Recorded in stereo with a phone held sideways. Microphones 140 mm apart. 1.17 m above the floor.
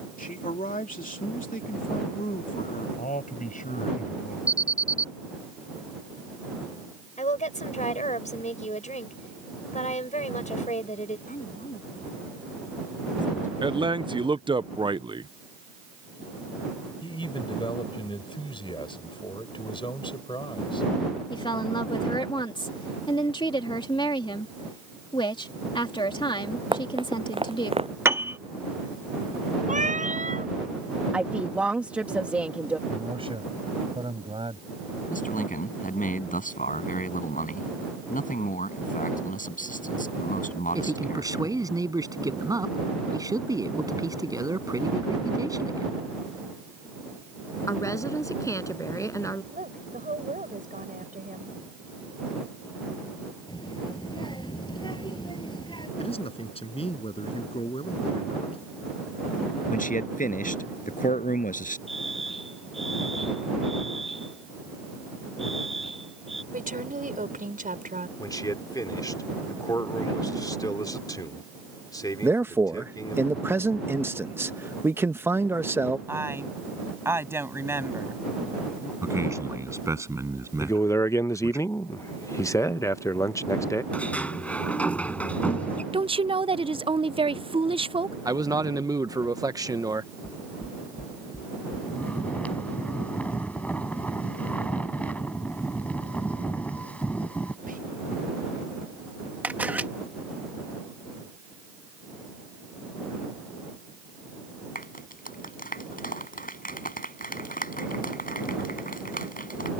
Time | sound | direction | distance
0.2 | a man speaking | 75° left (ahead or behind) | ?
3.0 | a man speaking | 70° left (ahead or behind) | ?
4.5 | an alarm | 25° left (ahead or behind) | ?
7.2 | a woman speaking | 60° left (ahead or behind) | ?
11.3 | a woman speaking | 70° left (ahead or behind) | ?
13.6 | a man speaking | 35° right (ahead or behind) | ?
17.0 | a man speaking | 35° left (ahead or behind) | ?
21.3 | a woman speaking | 35° left (ahead or behind) | ?
26.7 | running footsteps | 35° right (ahead or behind) | ?
28.1 | a piano | 20° right (ahead or behind) | ?
29.7 | a cat meowing | 60° right (ahead or behind) | ?
31.1 | a woman speaking | 10° right (ahead or behind) | ?
32.9 | a man speaking | 40° right (ahead or behind) | ?
35.1 | a man speaking | 70° left (ahead or behind) | ?
40.8 | a man speaking | 25° right (ahead or behind) | ?
47.7 | a woman speaking | 20° left (ahead or behind) | ?
49.5 | a woman speaking | 75° right (ahead or behind) | ?
53.5 | a child speaking | 35° left (ahead or behind) | ?
56.0 | a man speaking | 45° left (ahead or behind) | ?
59.7 | a man speaking | 70° left (ahead or behind) | ?
61.9 | a fire alarm | centre (ahead or behind) | ?
66.5 | a woman speaking | 75° right (ahead or behind) | ?
68.2 | a man speaking | 25° left (ahead or behind) | ?
72.2 | a man speaking | 15° right (ahead or behind) | ?
76.1 | a woman speaking | 15° right (ahead or behind) | ?
79.0 | a man speaking | 20° right (ahead or behind) | ?
80.6 | a man speaking | 20° left (ahead or behind) | ?
83.9 | a sliding door | 10° left (ahead or behind) | ?
85.9 | a woman speaking | 40° right (ahead or behind) | ?
88.2 | a man speaking | 25° right (ahead or behind) | ?
90.2 | knocking | 20° left (ahead or behind) | ?
91.9 | snoring | 10° left (ahead or behind) | ?
97.7 | whispering | 75° right (ahead or behind) | ?
99.4 | a camera shutter | 10° right (ahead or behind) | ?
104.8 | a clap | 90° left | ?